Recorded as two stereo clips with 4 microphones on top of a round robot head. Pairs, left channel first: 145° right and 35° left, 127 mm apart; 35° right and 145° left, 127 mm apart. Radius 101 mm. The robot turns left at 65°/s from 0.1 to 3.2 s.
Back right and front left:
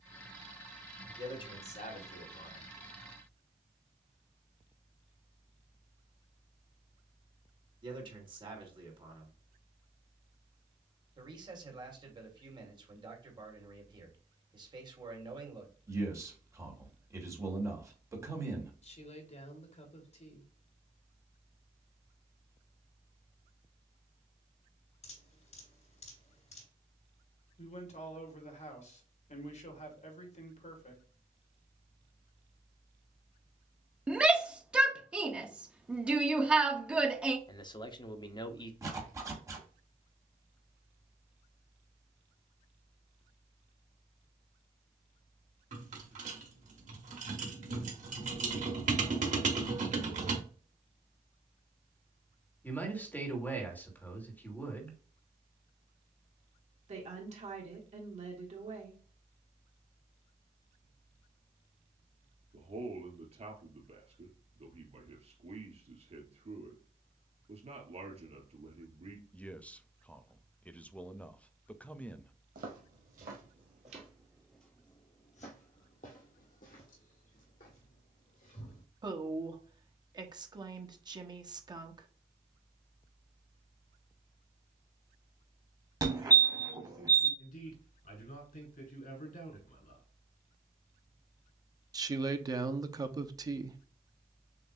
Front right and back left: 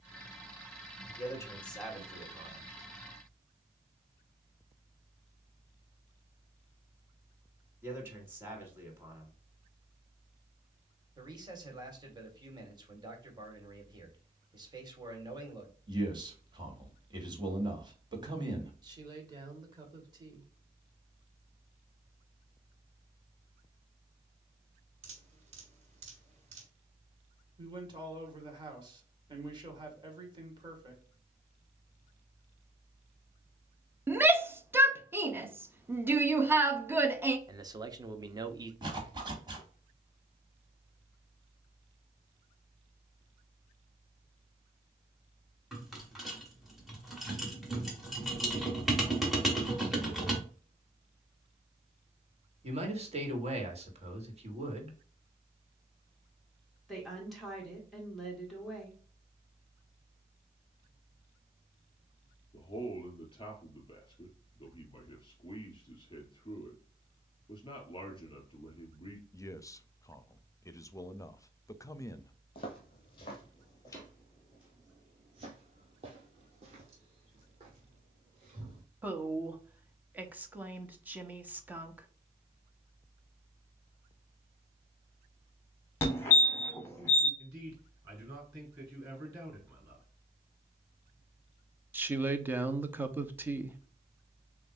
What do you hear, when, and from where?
1.2 s a man speaking: 85° right, 1.7 m; by 2.7 s straight behind, 1.7 m
7.8 s a man speaking: 75° left, 1.9 m
11.2 s a man speaking: 90° left, 1.7 m
15.9 s a man speaking: 100° left, 1.7 m
18.8 s a woman speaking: 160° right, 1.7 m
25.0 s dripping: straight behind, 3.5 m
27.6 s a man speaking: 160° right, 1.7 m
34.1 s a shout: 105° left, 0.7 m
37.5 s a man speaking: 175° right, 0.8 m
38.8 s a zipper: 95° left, 1.9 m
45.7 s a rattle: 60° left, 1.7 m
52.6 s a man speaking: 140° left, 1.7 m
56.9 s a woman speaking: 55° left, 1.8 m
62.5 s a man speaking: 15° left, 2 m
69.3 s a man speaking: 75° right, 0.6 m
72.5 s footsteps: 15° left, 1.2 m; by 78.8 s 170° right, 2.5 m
79.0 s a woman speaking: 75° left, 1.0 m
86.0 s a fire alarm: 20° left, 1.8 m
87.4 s a man speaking: 150° right, 3.5 m
91.9 s a woman speaking: 80° left, 0.7 m